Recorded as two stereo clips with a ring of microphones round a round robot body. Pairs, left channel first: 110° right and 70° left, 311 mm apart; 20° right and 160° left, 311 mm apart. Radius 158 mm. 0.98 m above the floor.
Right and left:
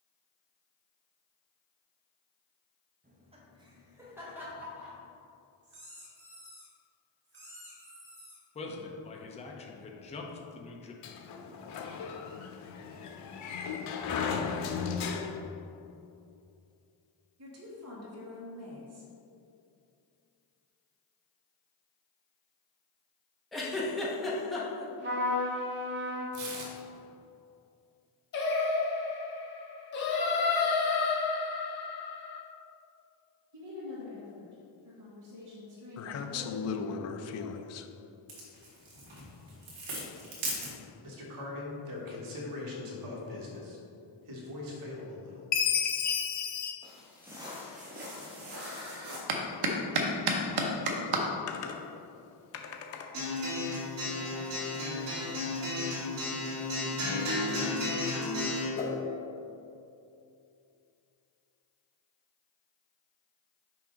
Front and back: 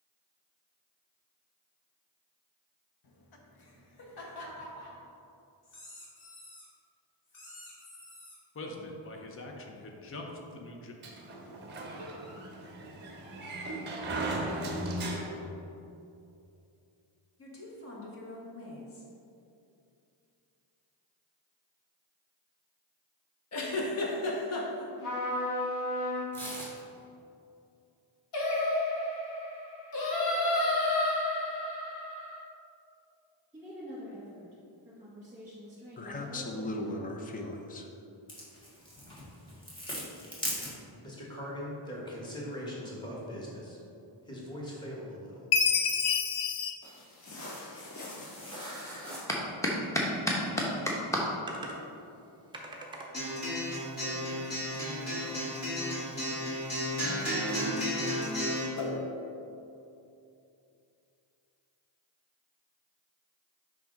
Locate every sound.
3.0 s laughter: straight ahead, 0.9 m; by 5.0 s 20° right, 2.5 m
5.6 s a squeak: 10° left, 1.9 m
8.6 s a man speaking: 50° right, 0.8 m
11.0 s a sliding door: 145° right, 0.8 m
17.4 s a woman speaking: 25° left, 1.4 m
23.5 s a giggle: 25° right, 1.0 m
25.0 s a trumpet: 10° left, 1.9 m
26.3 s tearing paper: 60° left, 0.9 m
28.3 s singing: 55° right, 1.2 m
33.5 s a woman speaking: 75° left, 2.0 m
36.0 s a man speaking: 80° right, 0.6 m
38.3 s tearing paper: 50° left, 1.6 m
41.0 s a man speaking: 55° left, 1.3 m
45.5 s a chime: 50° right, 0.6 m
46.8 s footsteps: 25° right, 1.5 m; by 49.2 s 65° left, 1.5 m
49.3 s a clap: 60° left, 0.8 m
51.5 s typing on a keyboard: 130° right, 0.7 m
53.1 s a guitar: 35° left, 2 m
58.8 s a whoosh: 55° right, 0.9 m